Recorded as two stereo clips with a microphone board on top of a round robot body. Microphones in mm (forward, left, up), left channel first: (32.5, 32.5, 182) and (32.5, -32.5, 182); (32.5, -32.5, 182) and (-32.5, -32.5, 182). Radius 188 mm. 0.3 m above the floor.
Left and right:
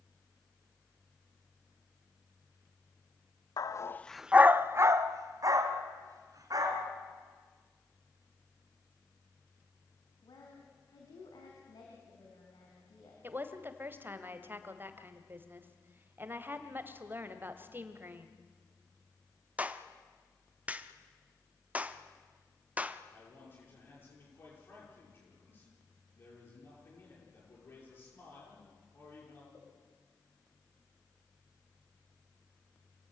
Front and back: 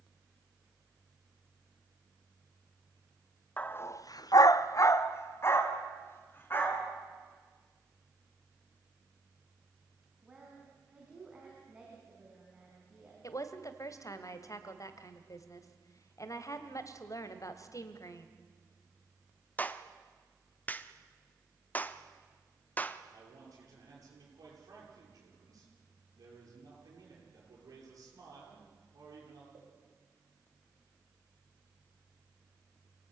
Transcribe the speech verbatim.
It wasn't the first time I had tackled that kind of business, and I hadn't much to learn about steam crane. I want you to answer me quite frankly, Jones. There is nothing in it that would raise a smile, or even a...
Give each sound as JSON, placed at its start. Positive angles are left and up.
{"t": 3.6, "sound": "a dog barking", "azimuth_deg": 65, "distance_m": 0.8}
{"t": 10.2, "sound": "a woman speaking", "azimuth_deg": 105, "distance_m": 4.0}
{"t": 13.2, "sound": "a woman speaking", "azimuth_deg": -35, "distance_m": 2.0}
{"t": 19.6, "sound": "a clap", "azimuth_deg": -40, "distance_m": 1.3}
{"t": 23.1, "sound": "a man speaking", "azimuth_deg": 145, "distance_m": 8.5}
{"t": 29.5, "sound": "a pop", "azimuth_deg": 145, "distance_m": 8.5}